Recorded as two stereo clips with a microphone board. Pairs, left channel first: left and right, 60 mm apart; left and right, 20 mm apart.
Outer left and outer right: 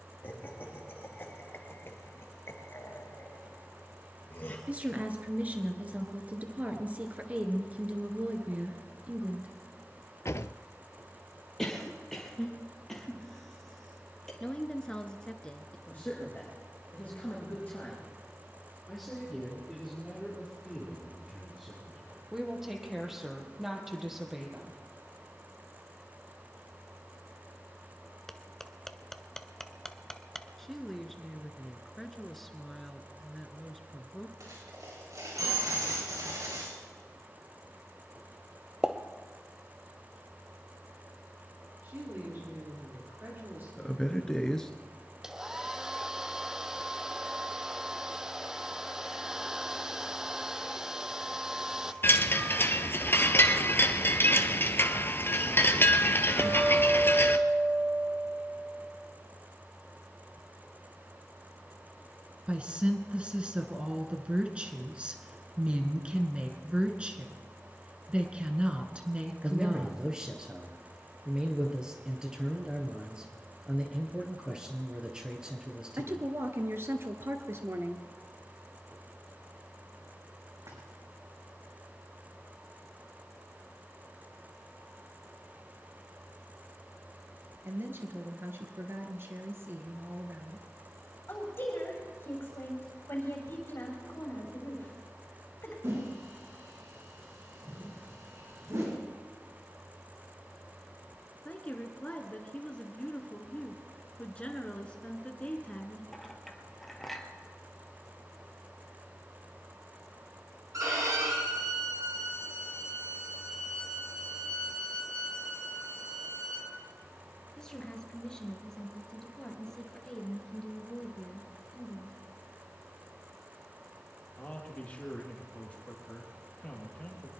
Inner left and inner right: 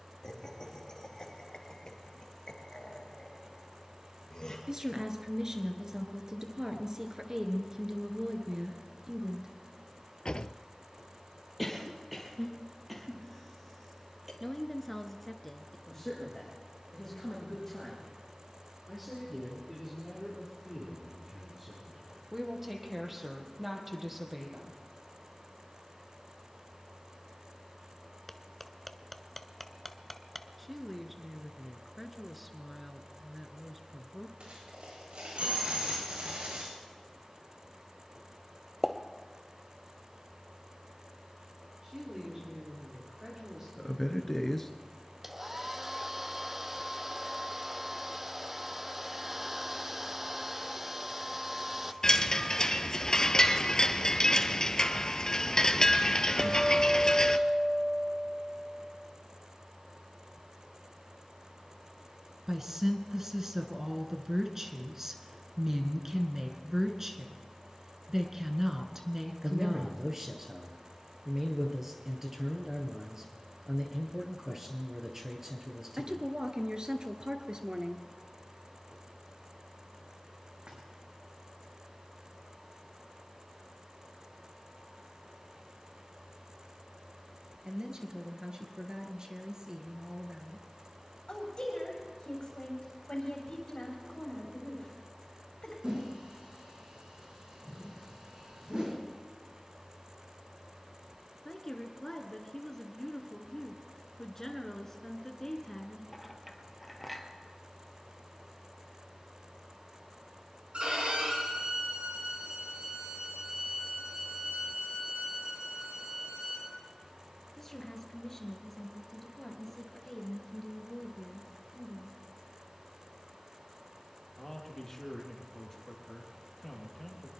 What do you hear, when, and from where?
0.2 s laughter: 35° left (ahead or behind), 3.5 m
4.7 s a woman speaking: 25° right (ahead or behind), 1.7 m
10.2 s a drawer: 55° left (ahead or behind), 0.5 m
11.6 s a cough: 5° left (ahead or behind), 3.5 m
14.4 s a woman speaking: 15° left (ahead or behind), 1.3 m
15.9 s a man speaking: 20° left (ahead or behind), 5.5 m
18.9 s a man speaking: centre (ahead or behind), 5.5 m
22.3 s a woman speaking: 5° right (ahead or behind), 3 m
28.3 s cutlery clinking: 10° left (ahead or behind), 0.7 m
30.6 s a woman speaking: 5° left (ahead or behind), 1.4 m
34.4 s a dropped coin: 65° right (ahead or behind), 6 m
38.8 s a pop: 15° right (ahead or behind), 1.1 m
41.8 s a woman speaking: 35° right (ahead or behind), 7.5 m
43.8 s a man speaking: 10° left (ahead or behind), 1.6 m
45.2 s a hair dryer: 10° right (ahead or behind), 0.8 m
52.0 s a chime: 40° left (ahead or behind), 0.9 m
56.4 s a guitar: 25° right (ahead or behind), 6 m
62.5 s a woman speaking: 20° right (ahead or behind), 1.7 m
69.4 s a man speaking: 15° right (ahead or behind), 2 m
76.0 s a woman speaking: 45° right (ahead or behind), 1.4 m
80.7 s a splash: 75° right (ahead or behind), 5 m
87.6 s a woman speaking: 40° right (ahead or behind), 2 m
91.3 s a woman speaking: 40° left (ahead or behind), 8 m
95.8 s a whoosh: 55° right (ahead or behind), 4.5 m
101.5 s a woman speaking: 20° left (ahead or behind), 1.5 m
106.1 s a clink: 5° left (ahead or behind), 2 m
110.7 s a violin: 75° right (ahead or behind), 4.5 m
117.6 s a woman speaking: 15° left (ahead or behind), 2 m
124.4 s a man speaking: 25° left (ahead or behind), 3.5 m